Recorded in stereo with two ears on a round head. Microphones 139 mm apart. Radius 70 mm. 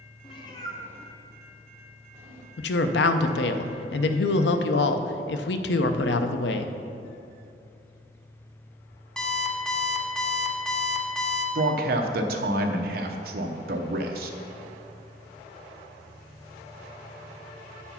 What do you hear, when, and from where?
0.2 s a cat meowing: 35° left (ahead or behind), 0.9 m; by 2.5 s 20° right (ahead or behind), 1.8 m
2.6 s a woman speaking: 80° left, 0.6 m
9.2 s an alarm clock: 5° left (ahead or behind), 1.2 m
11.6 s a man speaking: 65° right (ahead or behind), 0.8 m